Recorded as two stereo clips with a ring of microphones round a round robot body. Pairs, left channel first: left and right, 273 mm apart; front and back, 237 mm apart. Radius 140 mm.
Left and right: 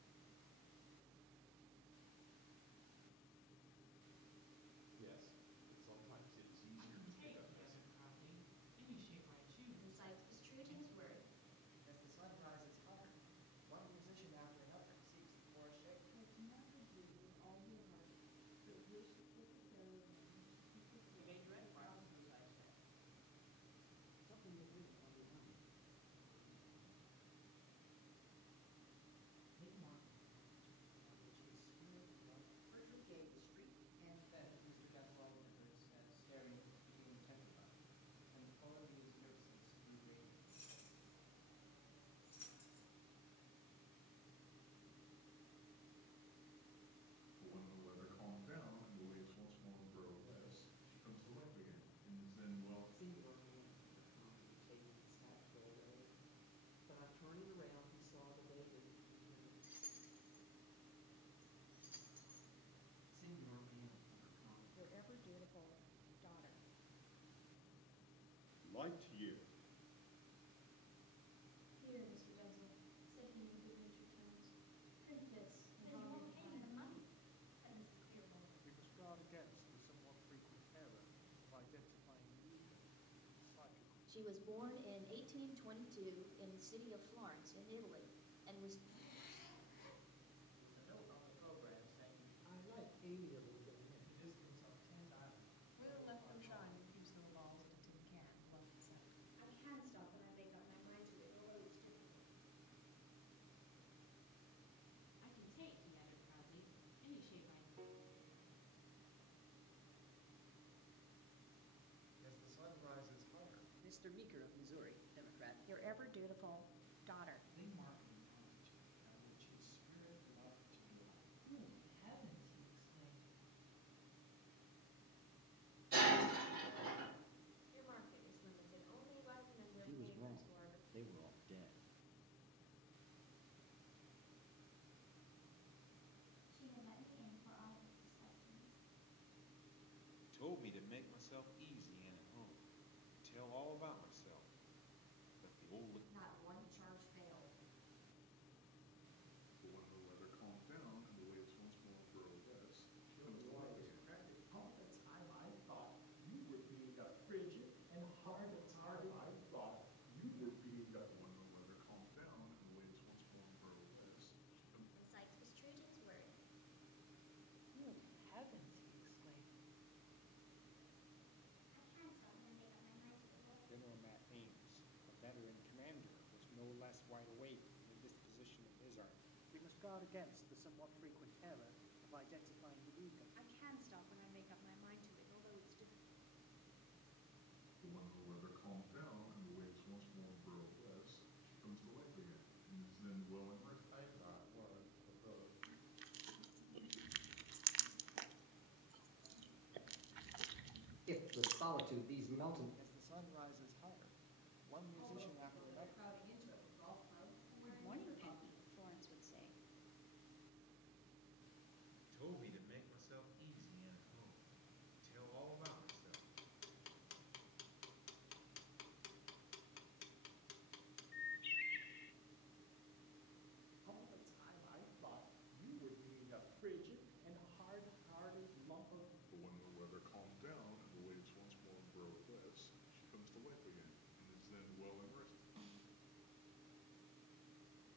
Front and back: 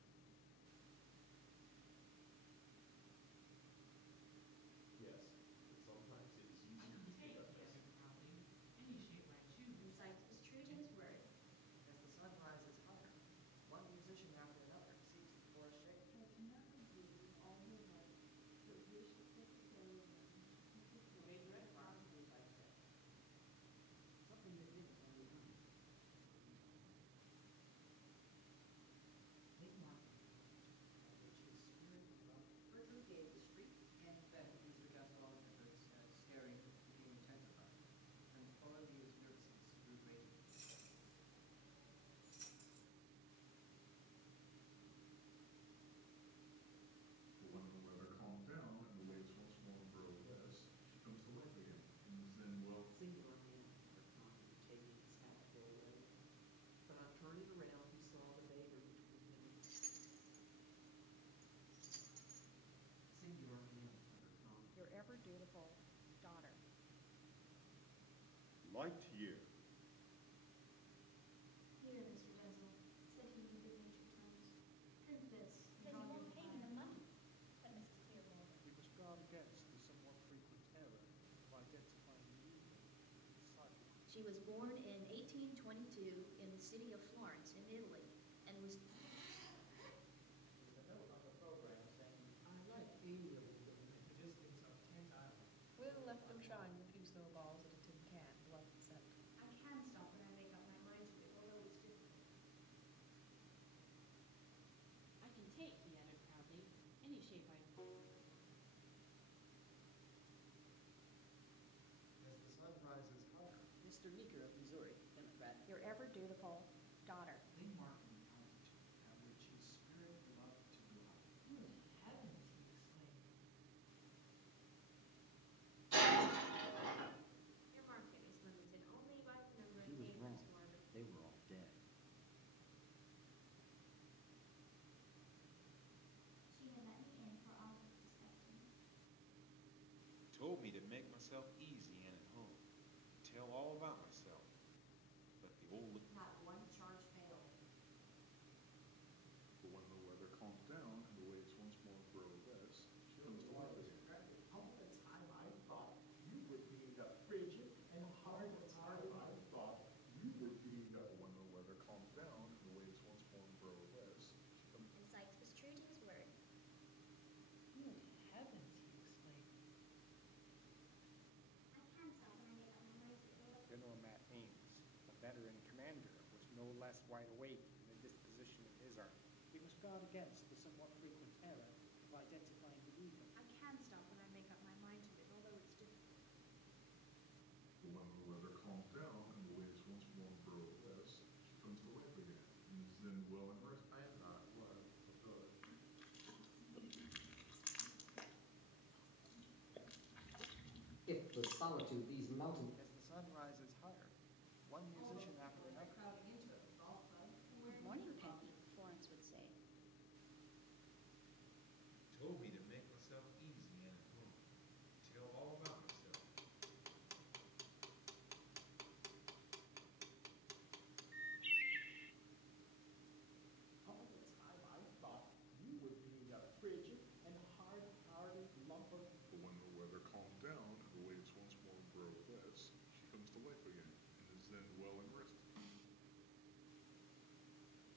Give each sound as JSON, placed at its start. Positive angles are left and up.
{"t": 5.0, "sound": "a man speaking", "azimuth_deg": -65, "distance_m": 1.8}
{"t": 6.8, "sound": "a woman speaking", "azimuth_deg": -125, "distance_m": 5.0}
{"t": 9.8, "sound": "a woman speaking", "azimuth_deg": -125, "distance_m": 4.5}
{"t": 11.9, "sound": "a man speaking", "azimuth_deg": -140, "distance_m": 2.5}
{"t": 16.1, "sound": "a woman speaking", "azimuth_deg": -145, "distance_m": 5.0}
{"t": 21.2, "sound": "a man speaking", "azimuth_deg": -75, "distance_m": 1.5}
{"t": 24.2, "sound": "a man speaking", "azimuth_deg": 165, "distance_m": 1.7}
{"t": 29.6, "sound": "a man speaking", "azimuth_deg": -155, "distance_m": 6.0}
{"t": 32.7, "sound": "a man speaking", "azimuth_deg": -140, "distance_m": 5.0}
{"t": 34.3, "sound": "a man speaking", "azimuth_deg": 160, "distance_m": 3.0}
{"t": 40.5, "sound": "keys jangling", "azimuth_deg": 175, "distance_m": 4.5}
{"t": 47.4, "sound": "a man speaking", "azimuth_deg": 175, "distance_m": 3.5}
{"t": 52.9, "sound": "a woman speaking", "azimuth_deg": 155, "distance_m": 1.4}
{"t": 59.6, "sound": "keys jangling", "azimuth_deg": -175, "distance_m": 1.1}
{"t": 63.1, "sound": "a woman speaking", "azimuth_deg": -130, "distance_m": 3.5}
{"t": 64.8, "sound": "a woman speaking", "azimuth_deg": 95, "distance_m": 0.7}
{"t": 68.6, "sound": "a man speaking", "azimuth_deg": 115, "distance_m": 0.8}
{"t": 71.8, "sound": "a woman speaking", "azimuth_deg": -165, "distance_m": 4.5}
{"t": 75.8, "sound": "a woman speaking", "azimuth_deg": 115, "distance_m": 3.0}
{"t": 78.6, "sound": "a man speaking", "azimuth_deg": 165, "distance_m": 1.1}
{"t": 84.1, "sound": "a woman speaking", "azimuth_deg": -160, "distance_m": 1.3}
{"t": 88.9, "sound": "a zipper", "azimuth_deg": 150, "distance_m": 1.9}
{"t": 90.6, "sound": "a man speaking", "azimuth_deg": -115, "distance_m": 3.0}
{"t": 92.5, "sound": "a man speaking", "azimuth_deg": 180, "distance_m": 1.6}
{"t": 94.1, "sound": "a man speaking", "azimuth_deg": 165, "distance_m": 4.5}
{"t": 95.8, "sound": "a woman speaking", "azimuth_deg": 95, "distance_m": 1.9}
{"t": 99.4, "sound": "a woman speaking", "azimuth_deg": -155, "distance_m": 6.0}
{"t": 105.2, "sound": "a woman speaking", "azimuth_deg": 125, "distance_m": 1.5}
{"t": 107.8, "sound": "a piano", "azimuth_deg": -55, "distance_m": 0.5}
{"t": 112.2, "sound": "a man speaking", "azimuth_deg": -45, "distance_m": 1.6}
{"t": 113.8, "sound": "a man speaking", "azimuth_deg": -125, "distance_m": 0.9}
{"t": 115.7, "sound": "a woman speaking", "azimuth_deg": -95, "distance_m": 0.8}
{"t": 117.5, "sound": "a man speaking", "azimuth_deg": -155, "distance_m": 3.0}
{"t": 121.4, "sound": "a woman speaking", "azimuth_deg": -150, "distance_m": 5.0}
{"t": 125.9, "sound": "breaking glass", "azimuth_deg": -150, "distance_m": 4.0}
{"t": 127.7, "sound": "a woman speaking", "azimuth_deg": 165, "distance_m": 2.5}
{"t": 129.8, "sound": "a man speaking", "azimuth_deg": -100, "distance_m": 0.6}
{"t": 136.5, "sound": "a woman speaking", "azimuth_deg": 165, "distance_m": 4.5}
{"t": 140.3, "sound": "a man speaking", "azimuth_deg": 140, "distance_m": 0.9}
{"t": 146.1, "sound": "a woman speaking", "azimuth_deg": -140, "distance_m": 4.0}
{"t": 149.6, "sound": "a man speaking", "azimuth_deg": 120, "distance_m": 1.0}
{"t": 153.2, "sound": "a man speaking", "azimuth_deg": -135, "distance_m": 5.5}
{"t": 154.5, "sound": "a man speaking", "azimuth_deg": -145, "distance_m": 4.5}
{"t": 158.2, "sound": "a man speaking", "azimuth_deg": -135, "distance_m": 5.5}
{"t": 161.1, "sound": "a man speaking", "azimuth_deg": 110, "distance_m": 2.5}
{"t": 164.9, "sound": "a woman speaking", "azimuth_deg": 135, "distance_m": 1.5}
{"t": 167.7, "sound": "a woman speaking", "azimuth_deg": -15, "distance_m": 1.2}
{"t": 171.7, "sound": "a woman speaking", "azimuth_deg": -150, "distance_m": 6.0}
{"t": 173.7, "sound": "a man speaking", "azimuth_deg": 115, "distance_m": 0.7}
{"t": 179.5, "sound": "a man speaking", "azimuth_deg": -20, "distance_m": 0.8}
{"t": 183.3, "sound": "a woman speaking", "azimuth_deg": -140, "distance_m": 1.1}
{"t": 187.8, "sound": "a man speaking", "azimuth_deg": 175, "distance_m": 6.0}
{"t": 193.9, "sound": "a man speaking", "azimuth_deg": -155, "distance_m": 2.5}
{"t": 195.6, "sound": "crushing", "azimuth_deg": -85, "distance_m": 0.6}
{"t": 201.1, "sound": "a man speaking", "azimuth_deg": -65, "distance_m": 1.4}
{"t": 202.8, "sound": "a man speaking", "azimuth_deg": -80, "distance_m": 0.7}
{"t": 204.9, "sound": "a woman speaking", "azimuth_deg": -140, "distance_m": 5.5}
{"t": 207.7, "sound": "a woman speaking", "azimuth_deg": 135, "distance_m": 1.0}
{"t": 212.1, "sound": "a man speaking", "azimuth_deg": -45, "distance_m": 2.0}
{"t": 215.7, "sound": "ticking", "azimuth_deg": 105, "distance_m": 1.1}
{"t": 221.1, "sound": "a bird", "azimuth_deg": 100, "distance_m": 0.8}
{"t": 223.8, "sound": "a man speaking", "azimuth_deg": -120, "distance_m": 1.2}
{"t": 229.3, "sound": "a man speaking", "azimuth_deg": 145, "distance_m": 1.2}
{"t": 235.6, "sound": "a snare drum", "azimuth_deg": -160, "distance_m": 1.0}